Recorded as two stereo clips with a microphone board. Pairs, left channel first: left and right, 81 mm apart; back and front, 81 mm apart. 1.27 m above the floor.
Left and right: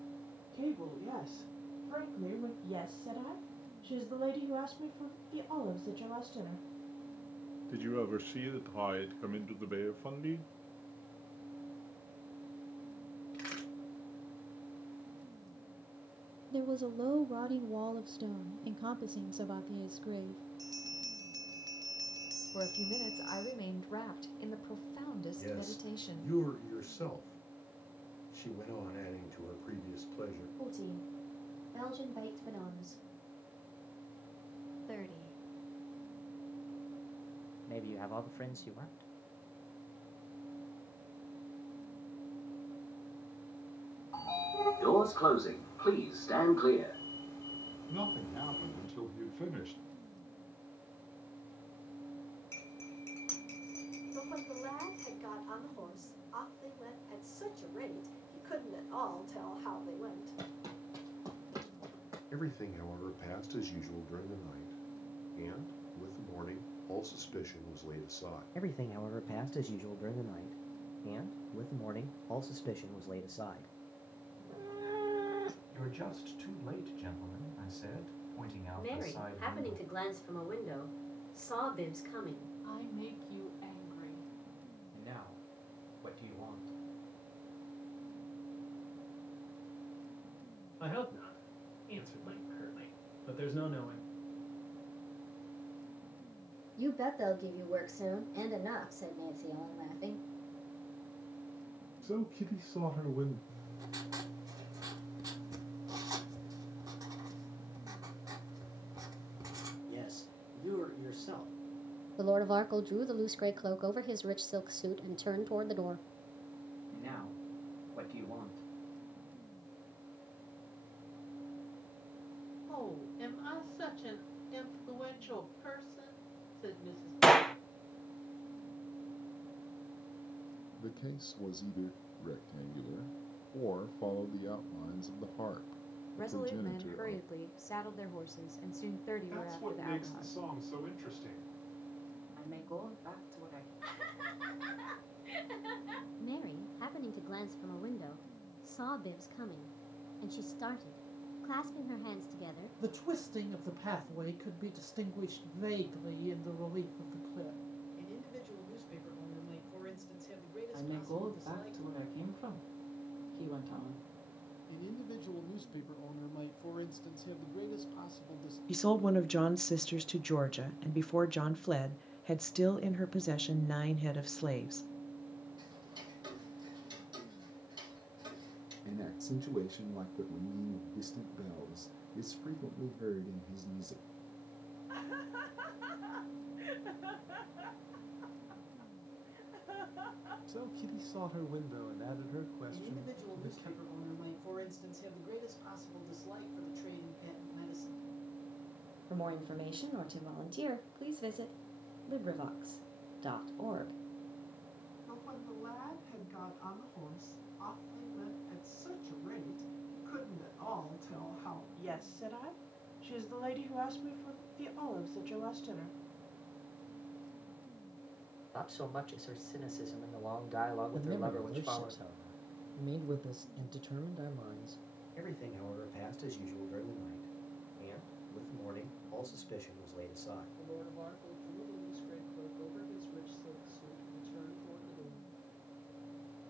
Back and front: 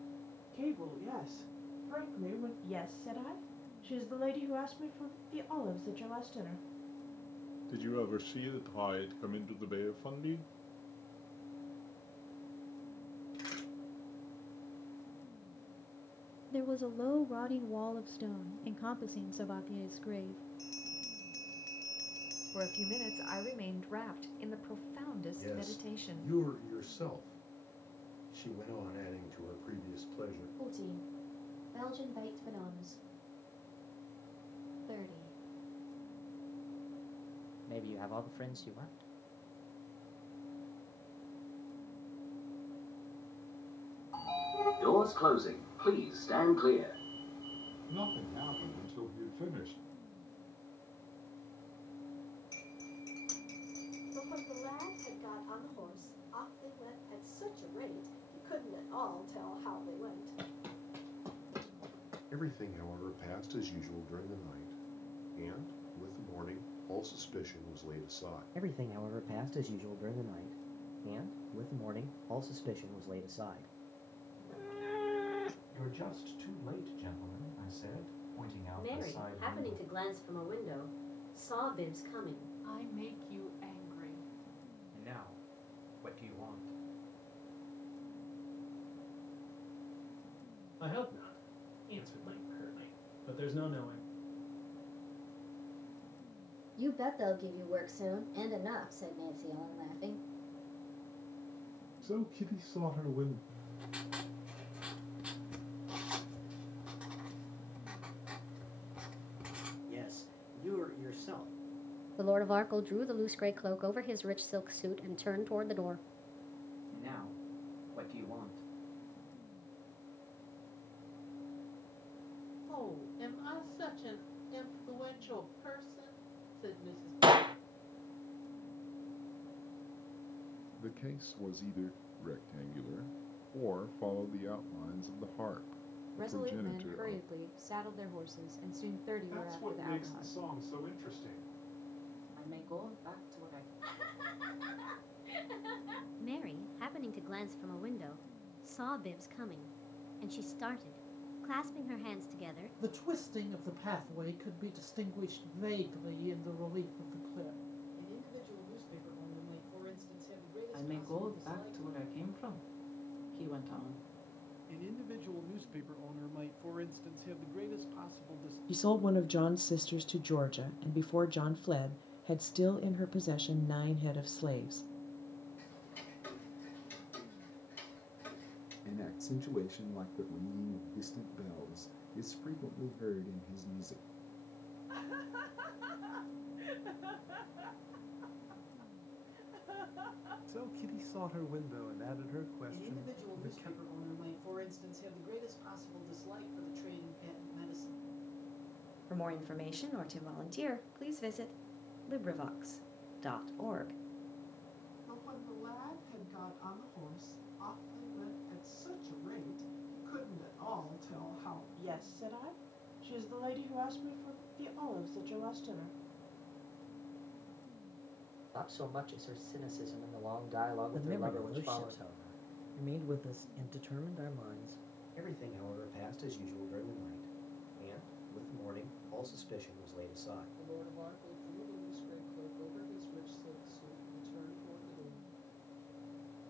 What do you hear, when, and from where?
0.5 s a woman speaking: 65° right, 2.5 m; by 2.5 s 40° right, 1.3 m
2.6 s a woman speaking: 105° right, 1.2 m
7.7 s a man speaking: 150° right, 1.0 m
13.3 s a crack: 165° left, 5.5 m
16.5 s a woman speaking: 110° right, 0.6 m
20.6 s a bell: 130° right, 0.6 m
22.5 s a woman speaking: 110° left, 1.1 m
25.4 s a man speaking: 145° left, 1.8 m
30.6 s a woman speaking: 55° right, 3.5 m
34.9 s a woman speaking: 10° left, 0.9 m
37.7 s a man speaking: 145° left, 0.7 m
44.1 s a sliding door: 145° left, 1.7 m
47.9 s a man speaking: 5° right, 1.8 m
52.5 s cutlery clinking: 150° left, 4 m
54.1 s a woman speaking: 175° left, 5.5 m
60.4 s footsteps: 65° right, 2.0 m; by 62.2 s 45° right, 3.5 m
62.3 s a man speaking: 140° left, 1.4 m
68.5 s a man speaking: 35° left, 0.5 m
74.3 s a cat meowing: 95° right, 0.7 m
75.7 s a man speaking: 175° right, 6 m
78.8 s a woman speaking: 170° left, 4.5 m
82.6 s a woman speaking: 135° left, 1.3 m
84.9 s a man speaking: 65° right, 3 m
90.8 s a woman speaking: 160° left, 3.5 m
96.8 s a woman speaking: 40° right, 2 m
102.0 s a man speaking: 30° right, 1.3 m
103.5 s writing: 70° right, 1.1 m
109.9 s a man speaking: 65° right, 2.5 m
112.2 s a woman speaking: 70° right, 0.5 m
116.9 s a man speaking: 40° right, 2.5 m
122.7 s a woman speaking: 165° left, 4 m
127.2 s a gunshot: 5° left, 0.6 m
130.8 s a man speaking: 110° left, 0.6 m
136.2 s a woman speaking: 40° left, 1.0 m
139.3 s a man speaking: 175° left, 3 m
142.4 s a woman speaking: 30° right, 3.5 m
143.8 s laughter: 170° right, 4.5 m
146.2 s a woman speaking: 95° left, 0.6 m
152.8 s a man speaking: 45° right, 1.5 m
158.0 s a man speaking: 5° right, 4 m
160.7 s a woman speaking: 105° right, 2 m
164.7 s a man speaking: 70° left, 0.7 m
168.7 s a woman speaking: 175° left, 0.7 m
175.6 s ticking: 115° right, 1.8 m
178.8 s a man speaking: 130° right, 1.4 m
184.9 s laughter: 35° right, 0.7 m
190.5 s a man speaking: 60° right, 0.8 m
192.7 s a man speaking: 45° right, 3 m
199.1 s a woman speaking: 95° right, 1.2 m
205.1 s a woman speaking: 155° left, 5 m
211.8 s a woman speaking: 10° right, 2 m
218.5 s a man speaking: 10° right, 2.5 m
220.9 s a man speaking: 60° right, 0.5 m
225.2 s a man speaking: 145° left, 1.8 m
230.6 s a woman speaking: 20° right, 3.5 m